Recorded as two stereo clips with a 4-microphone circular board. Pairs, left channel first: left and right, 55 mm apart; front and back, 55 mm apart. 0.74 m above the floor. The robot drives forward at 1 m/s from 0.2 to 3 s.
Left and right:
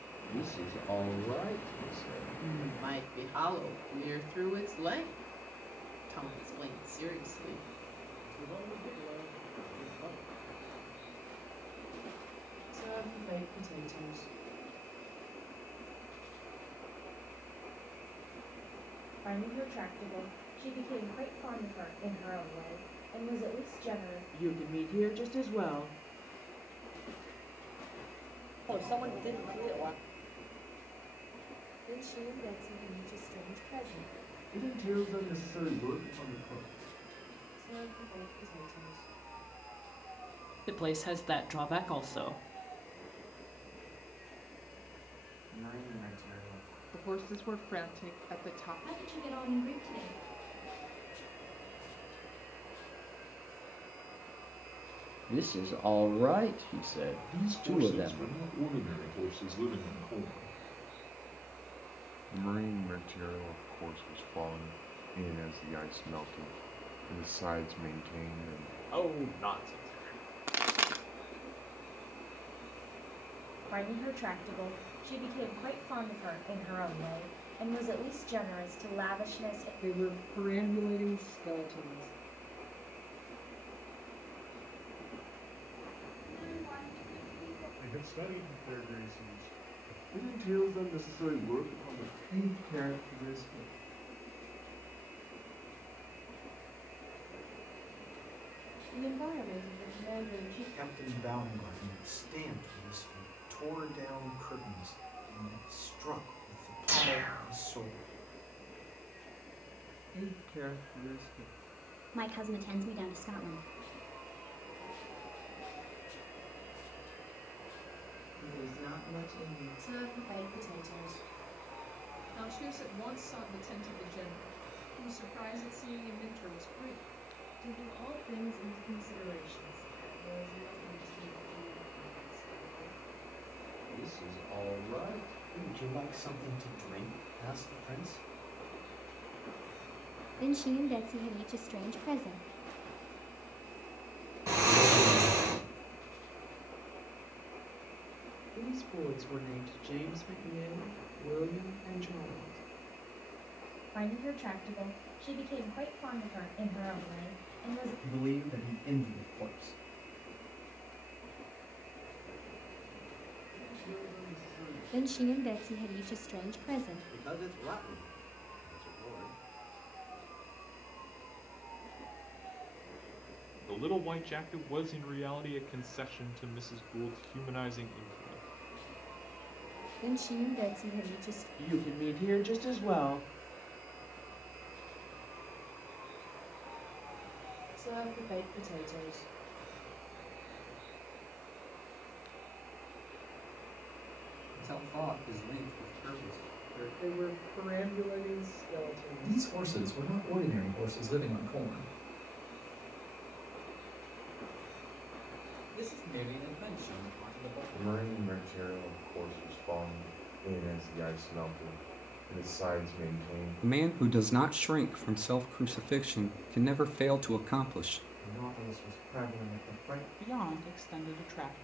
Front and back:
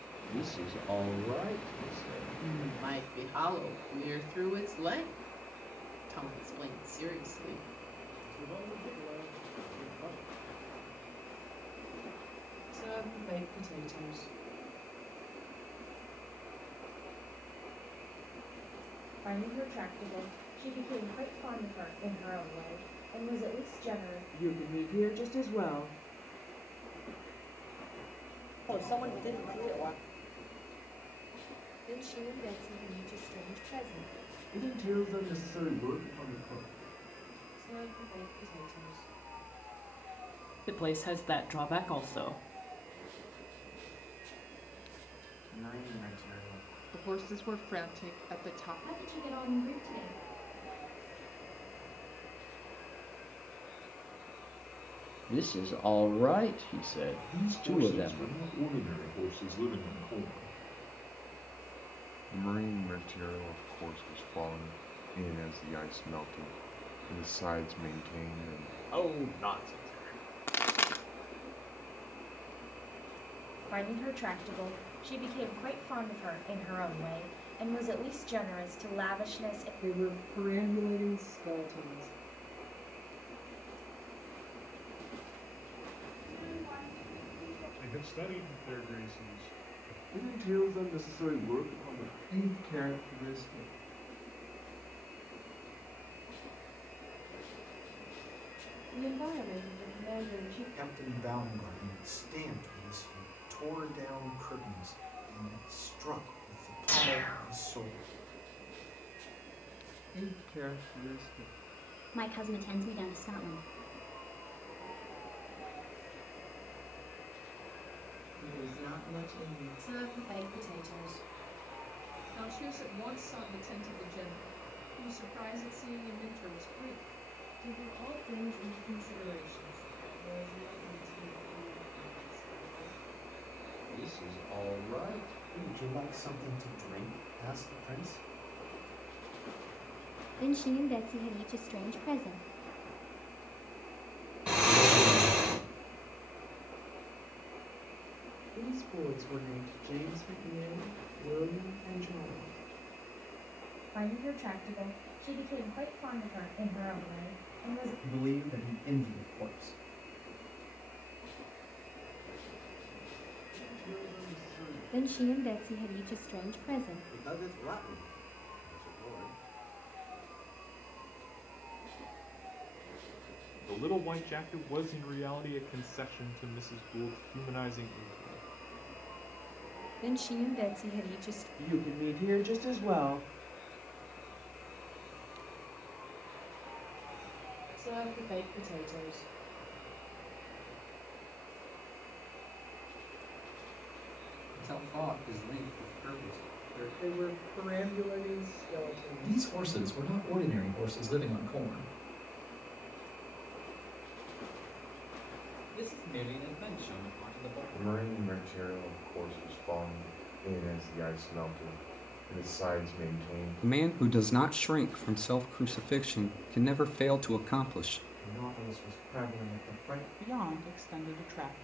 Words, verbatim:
This is all right, he said. Might be hollow clear through its length, Tom explained seriously. We've only been learned to cook Serve baked potatoes. Finding her tractable, she became quite fond of her in her own way, and was at least generous. You can meet here just as well. Oh, someone didn't see it once. Then she and Betsy each a strange present. It entails unnecessary work upon the cook. Serve the baked potatoes. The place has that drawback also. Marine material. The horses were frantic at the top. How did you get on in Greek today? This is all right, he said. These two of them are not ordinary horses living on corn. The marine material, of course, was falling in as the ice melted, and the sides maintained them. Oh, nonsense, Henry. Finding her tractable, she became quite fond of her in her own way, and was at least generous to lavishness. They were perambulating skeletons. They had studied their graces. It entails unnecessary work upon the any characteristic. The environment of the commander-in-chief. Captain Baumgarten stamped with his foot, tore down curtains, and struck with the pommel of his sword. A characteristic. My cousin attends me down to Scotland. There's not much in you. Serve the baked potatoes. Malchus at once sought the tent of the general, who was surprised at seeing a Minter was free. We took all things into consideration, sire. There is nothing to impede things, no. This is all right. Wouldn't you like something to drink? Asked the prince. Then she and Betsy had each a strange present. These boys were named James McNeil, William, and Charles. Finding her tractable, she became quite fond of her in her own way, and was believed that he envied a corpse. Then she and Betsy had each a strange present. Because it's rotten, answered George. The little white jacket was in reality a concession to Missus Gould's humanizing intellect. Then she and Betsy had each a... You can meet here just as well. Serve the baked potatoes. Without thought is linked with purpose. They're... They were perambulating skeletons. These horses were not ordinary horses living on corn. This is merely an invention on the part of the boy. The marine material, of course, was falling in as the ice melted, and the sides maintained. A man who does not shrink from self-crucifixion can never fail to accomplish. The Nautilus was traveling at the front. Beyond extended a tract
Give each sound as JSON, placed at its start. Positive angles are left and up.
{"t": 0.3, "sound": "a man speaking", "azimuth_deg": 80, "distance_m": 0.8}
{"t": 2.4, "sound": "a woman speaking", "azimuth_deg": -115, "distance_m": 1.2}
{"t": 8.2, "sound": "a man speaking", "azimuth_deg": -135, "distance_m": 1.1}
{"t": 12.7, "sound": "a woman speaking", "azimuth_deg": -95, "distance_m": 3.0}
{"t": 19.2, "sound": "a woman speaking", "azimuth_deg": -150, "distance_m": 4.5}
{"t": 24.3, "sound": "a woman speaking", "azimuth_deg": 15, "distance_m": 1.4}
{"t": 28.7, "sound": "a microwave", "azimuth_deg": -35, "distance_m": 0.9}
{"t": 31.9, "sound": "a woman speaking", "azimuth_deg": -100, "distance_m": 1.7}
{"t": 34.5, "sound": "a man speaking", "azimuth_deg": -140, "distance_m": 3.5}
{"t": 37.6, "sound": "a woman speaking", "azimuth_deg": -100, "distance_m": 4.5}
{"t": 40.7, "sound": "a woman speaking", "azimuth_deg": 5, "distance_m": 0.8}
{"t": 45.5, "sound": "a man speaking", "azimuth_deg": -90, "distance_m": 5.0}
{"t": 46.9, "sound": "a woman speaking", "azimuth_deg": 75, "distance_m": 0.6}
{"t": 48.8, "sound": "a woman speaking", "azimuth_deg": -170, "distance_m": 3.5}
{"t": 55.3, "sound": "a man speaking", "azimuth_deg": -50, "distance_m": 0.8}
{"t": 57.3, "sound": "a man speaking", "azimuth_deg": -30, "distance_m": 1.5}
{"t": 62.3, "sound": "a man speaking", "azimuth_deg": -45, "distance_m": 0.5}
{"t": 68.9, "sound": "a man speaking", "azimuth_deg": 35, "distance_m": 0.8}
{"t": 70.5, "sound": "a pop", "azimuth_deg": -45, "distance_m": 0.6}
{"t": 73.7, "sound": "a woman speaking", "azimuth_deg": -95, "distance_m": 1.8}
{"t": 79.8, "sound": "a woman speaking", "azimuth_deg": 165, "distance_m": 3.5}
{"t": 86.2, "sound": "a child speaking", "azimuth_deg": -165, "distance_m": 3.5}
{"t": 87.8, "sound": "a man speaking", "azimuth_deg": -75, "distance_m": 3.5}
{"t": 90.1, "sound": "a man speaking", "azimuth_deg": -135, "distance_m": 3.5}
{"t": 92.3, "sound": "a man speaking", "azimuth_deg": -90, "distance_m": 5.0}
{"t": 98.9, "sound": "a woman speaking", "azimuth_deg": -135, "distance_m": 3.0}
{"t": 100.8, "sound": "a man speaking", "azimuth_deg": -145, "distance_m": 2.5}
{"t": 106.9, "sound": "a whoosh", "azimuth_deg": -50, "distance_m": 2.0}
{"t": 110.1, "sound": "a man speaking", "azimuth_deg": -130, "distance_m": 0.8}
{"t": 112.1, "sound": "a woman speaking", "azimuth_deg": -45, "distance_m": 1.1}
{"t": 118.4, "sound": "a woman speaking", "azimuth_deg": -140, "distance_m": 3.0}
{"t": 119.8, "sound": "a woman speaking", "azimuth_deg": -105, "distance_m": 5.5}
{"t": 122.3, "sound": "a woman speaking", "azimuth_deg": -170, "distance_m": 1.4}
{"t": 127.6, "sound": "a woman speaking", "azimuth_deg": 165, "distance_m": 4.0}
{"t": 133.9, "sound": "a man speaking", "azimuth_deg": -105, "distance_m": 4.5}
{"t": 135.5, "sound": "a man speaking", "azimuth_deg": -160, "distance_m": 3.5}
{"t": 140.4, "sound": "a woman speaking", "azimuth_deg": -30, "distance_m": 0.8}
{"t": 144.5, "sound": "snoring", "azimuth_deg": -110, "distance_m": 2.5}
{"t": 148.6, "sound": "a woman speaking", "azimuth_deg": 175, "distance_m": 1.9}
{"t": 153.9, "sound": "a woman speaking", "azimuth_deg": 175, "distance_m": 3.5}
{"t": 158.0, "sound": "a man speaking", "azimuth_deg": -145, "distance_m": 4.0}
{"t": 163.5, "sound": "a man speaking", "azimuth_deg": -85, "distance_m": 2.5}
{"t": 164.9, "sound": "a woman speaking", "azimuth_deg": 15, "distance_m": 0.7}
{"t": 167.1, "sound": "a man speaking", "azimuth_deg": -20, "distance_m": 1.5}
{"t": 173.7, "sound": "a man speaking", "azimuth_deg": 15, "distance_m": 0.7}
{"t": 180.0, "sound": "a woman speaking", "azimuth_deg": -85, "distance_m": 1.0}
{"t": 181.6, "sound": "a woman speaking", "azimuth_deg": 160, "distance_m": 1.5}
{"t": 187.8, "sound": "a woman speaking", "azimuth_deg": -120, "distance_m": 3.0}
{"t": 194.6, "sound": "a man speaking", "azimuth_deg": -130, "distance_m": 3.5}
{"t": 197.0, "sound": "a woman speaking", "azimuth_deg": -115, "distance_m": 5.5}
{"t": 199.2, "sound": "a man speaking", "azimuth_deg": -100, "distance_m": 3.0}
{"t": 205.7, "sound": "a man speaking", "azimuth_deg": -55, "distance_m": 2.0}
{"t": 207.7, "sound": "a man speaking", "azimuth_deg": -75, "distance_m": 2.5}
{"t": 213.6, "sound": "a man speaking", "azimuth_deg": -45, "distance_m": 0.6}
{"t": 218.2, "sound": "a man speaking", "azimuth_deg": -95, "distance_m": 3.0}
{"t": 220.2, "sound": "a woman speaking", "azimuth_deg": 150, "distance_m": 0.8}